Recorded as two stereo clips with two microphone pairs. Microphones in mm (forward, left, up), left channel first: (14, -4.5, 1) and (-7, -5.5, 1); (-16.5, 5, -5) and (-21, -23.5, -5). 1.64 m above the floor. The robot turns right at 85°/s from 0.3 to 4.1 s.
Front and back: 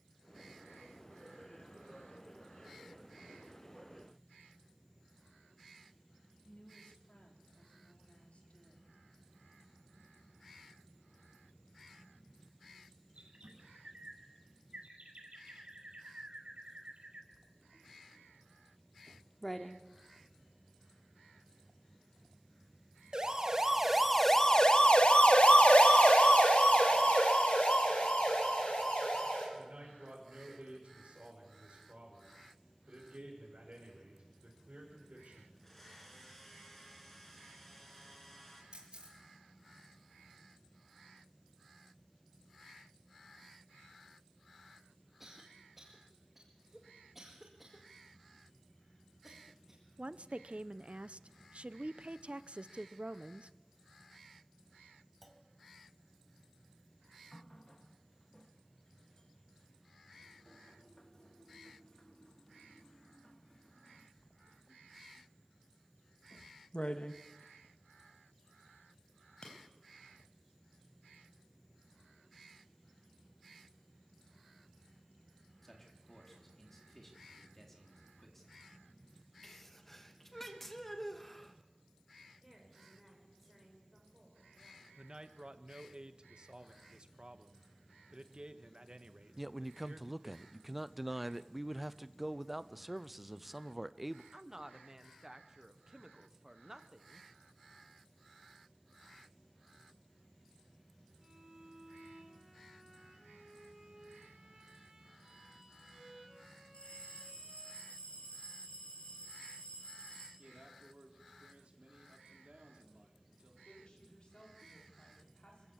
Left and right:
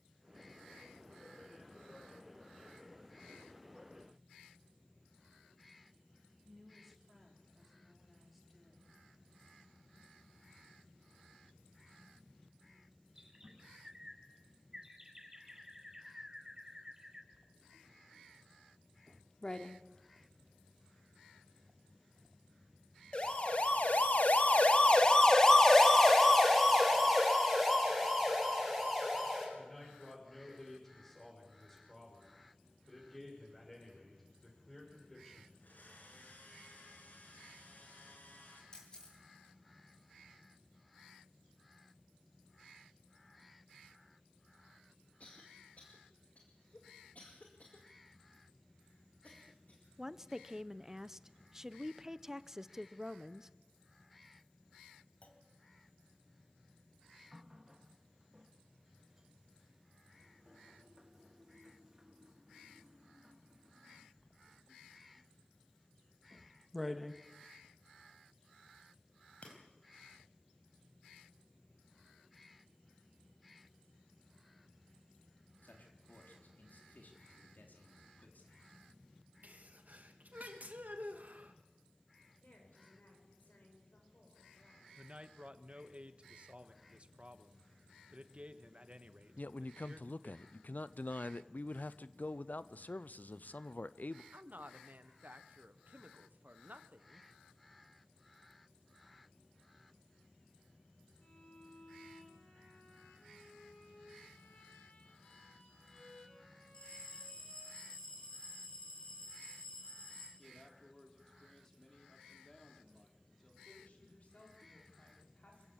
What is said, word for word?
Writing. Once they came and asked, should we pay taxes to the Romans? Writing. Night brought no aid to the solving of this problem, but it gave him, at any rate. Yet when you come to look at it, you cannot deny that we would have to go without the services of some of our able... I'm not a manufacturer of chemicals for nothing. He had afterwards experienced many ups and downs in life, until she herself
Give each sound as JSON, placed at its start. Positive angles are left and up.
{"t": 6.4, "sound": "a woman speaking", "azimuth_deg": -10, "distance_m": 4.0}
{"t": 13.2, "sound": "a bird", "azimuth_deg": -175, "distance_m": 8.0}
{"t": 17.3, "sound": "writing", "azimuth_deg": 70, "distance_m": 1.2}
{"t": 23.1, "sound": "a siren", "azimuth_deg": 125, "distance_m": 2.0}
{"t": 29.6, "sound": "a man speaking", "azimuth_deg": 155, "distance_m": 5.5}
{"t": 35.6, "sound": "a blender", "azimuth_deg": 75, "distance_m": 5.0}
{"t": 38.7, "sound": "a camera shutter", "azimuth_deg": 140, "distance_m": 6.5}
{"t": 45.2, "sound": "a cough", "azimuth_deg": 105, "distance_m": 2.0}
{"t": 50.0, "sound": "a woman speaking", "azimuth_deg": -175, "distance_m": 0.7}
{"t": 55.2, "sound": "a clunk", "azimuth_deg": 85, "distance_m": 2.0}
{"t": 57.3, "sound": "a running tap", "azimuth_deg": -40, "distance_m": 1.1}
{"t": 64.2, "sound": "writing", "azimuth_deg": -10, "distance_m": 1.4}
{"t": 69.4, "sound": "breaking glass", "azimuth_deg": 40, "distance_m": 4.5}
{"t": 75.6, "sound": "a man speaking", "azimuth_deg": 75, "distance_m": 4.0}
{"t": 79.4, "sound": "a sneeze", "azimuth_deg": -80, "distance_m": 2.0}
{"t": 82.4, "sound": "a woman speaking", "azimuth_deg": 85, "distance_m": 6.5}
{"t": 85.0, "sound": "a man speaking", "azimuth_deg": -145, "distance_m": 1.2}
{"t": 89.4, "sound": "a man speaking", "azimuth_deg": 95, "distance_m": 0.6}
{"t": 94.3, "sound": "a woman speaking", "azimuth_deg": -115, "distance_m": 1.2}
{"t": 101.2, "sound": "a violin", "azimuth_deg": 120, "distance_m": 4.0}
{"t": 106.7, "sound": "a bell", "azimuth_deg": 20, "distance_m": 6.5}
{"t": 110.4, "sound": "a man speaking", "azimuth_deg": 150, "distance_m": 3.5}
{"t": 113.7, "sound": "a woman speaking", "azimuth_deg": 40, "distance_m": 5.0}